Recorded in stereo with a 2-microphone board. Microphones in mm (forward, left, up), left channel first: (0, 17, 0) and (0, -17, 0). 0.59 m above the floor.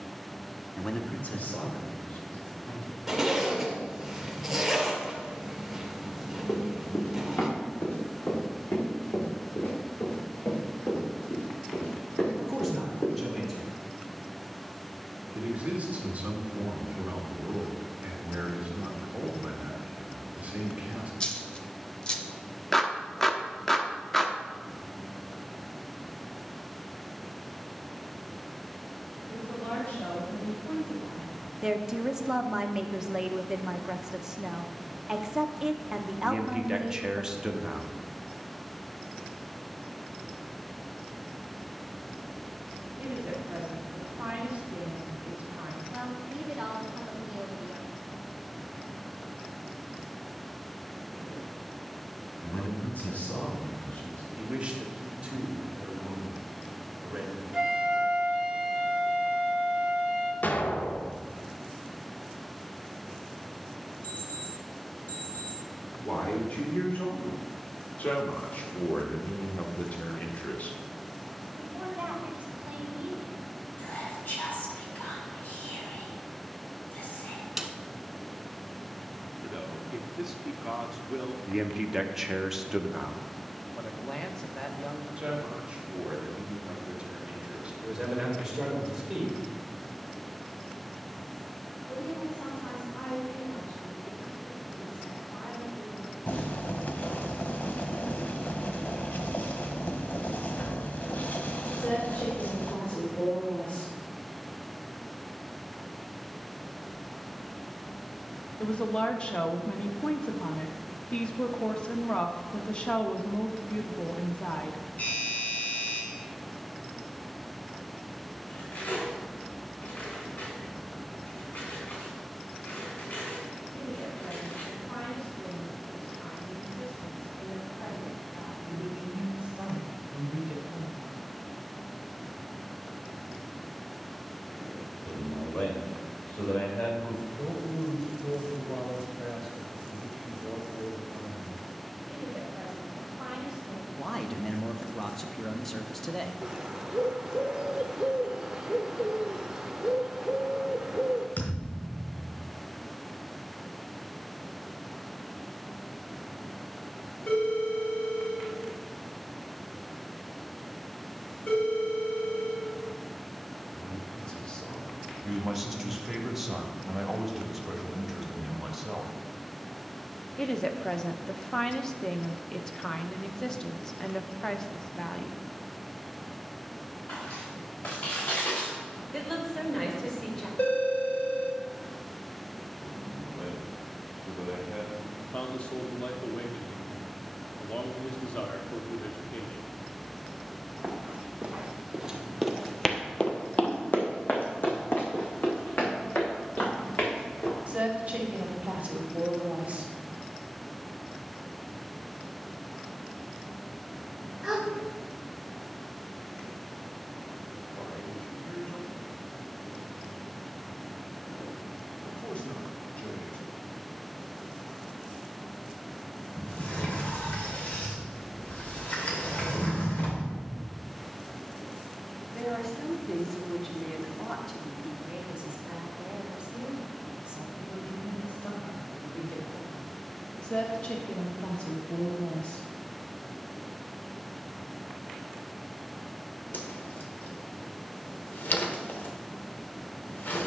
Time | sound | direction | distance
0.8 | a man speaking | 15° left (ahead or behind) | 0.6 m
3.1 | a zipper | 5° right (ahead or behind) | 1.5 m
6.5 | running footsteps | 75° left (ahead or behind) | 3 m
12.3 | a man speaking | 5° left (ahead or behind) | 2.5 m
15.3 | a man speaking | 45° right (ahead or behind) | 1.8 m
21.2 | a dropped coin | 30° left (ahead or behind) | 0.8 m
22.7 | a clap | 10° left (ahead or behind) | 0.7 m
29.3 | a woman speaking | 60° left (ahead or behind) | 4 m
31.6 | a woman speaking | 10° right (ahead or behind) | 0.6 m
36.2 | a man speaking | 15° right (ahead or behind) | 0.6 m
43.0 | a woman speaking | 45° right (ahead or behind) | 1.7 m
45.9 | a woman speaking | 15° right (ahead or behind) | 0.9 m
52.4 | a man speaking | 60° left (ahead or behind) | 3.5 m
54.4 | a man speaking | 35° right (ahead or behind) | 1.5 m
57.5 | a flute | 30° right (ahead or behind) | 1.1 m
60.4 | an explosion | 60° left (ahead or behind) | 0.6 m
64.0 | an alarm clock | 75° left (ahead or behind) | 3.5 m
66.0 | a man speaking | 55° left (ahead or behind) | 2 m
68.0 | a man speaking | 55° left (ahead or behind) | 1.2 m
71.6 | a woman speaking | 45° right (ahead or behind) | 1.7 m
73.8 | whispering | 70° left (ahead or behind) | 2.5 m
77.6 | a snare drum | 15° right (ahead or behind) | 0.8 m
79.4 | a man speaking | 5° right (ahead or behind) | 0.8 m
81.5 | a man speaking | 5° right (ahead or behind) | 0.6 m
83.8 | a man speaking | 20° left (ahead or behind) | 0.6 m
85.2 | a man speaking | 35° right (ahead or behind) | 1.3 m
87.8 | a man speaking | 5° right (ahead or behind) | 2.5 m
91.9 | a woman speaking | 65° left (ahead or behind) | 3.5 m
96.3 | boiling | 65° left (ahead or behind) | 0.8 m
101.8 | a woman speaking | 60° left (ahead or behind) | 2.5 m
108.6 | a woman speaking | 35° left (ahead or behind) | 0.8 m
115.0 | a doorbell | 65° left (ahead or behind) | 4.5 m
118.5 | cutlery clinking | 70° left (ahead or behind) | 3 m
123.7 | a woman speaking | 75° left (ahead or behind) | 4 m
128.7 | a man speaking | 30° right (ahead or behind) | 2 m
135.1 | a man speaking | 60° left (ahead or behind) | 2.5 m
137.4 | a man speaking | 10° left (ahead or behind) | 2.5 m
142.1 | a woman speaking | 25° right (ahead or behind) | 2.0 m
144.0 | a man speaking | 10° left (ahead or behind) | 0.6 m
146.4 | a bird | 30° right (ahead or behind) | 0.8 m
151.4 | a thud | 65° left (ahead or behind) | 2.5 m
157.3 | a phone ringing | 65° left (ahead or behind) | 2.5 m
163.7 | a man speaking | 30° left (ahead or behind) | 1.5 m
165.2 | a man speaking | 5° right (ahead or behind) | 1.1 m
170.4 | a woman speaking | 20° left (ahead or behind) | 0.6 m
177.1 | footsteps | 80° left | 4 m
179.1 | a woman speaking | 15° left (ahead or behind) | 1.9 m
180.6 | a phone ringing | 65° left (ahead or behind) | 1.4 m
182.8 | a man speaking | centre (ahead or behind) | 1.7 m
185.2 | a man speaking | 45° left (ahead or behind) | 0.8 m
190.8 | running footsteps | 50° right (ahead or behind) | 2.0 m
197.7 | a woman speaking | 45° right (ahead or behind) | 1.5 m
204.4 | a gasp | 5° right (ahead or behind) | 2.5 m
207.7 | a man speaking | 45° left (ahead or behind) | 2 m
212.0 | a man speaking | 45° left (ahead or behind) | 1.8 m
216.4 | a sliding door | 60° left (ahead or behind) | 2 m
222.3 | a woman speaking | 10° left (ahead or behind) | 1.4 m
225.1 | a woman speaking | 30° right (ahead or behind) | 1.9 m
227.6 | a man speaking | 70° left (ahead or behind) | 2 m
230.4 | a woman speaking | 45° left (ahead or behind) | 0.9 m
236.5 | a whoosh | 75° left (ahead or behind) | 1.0 m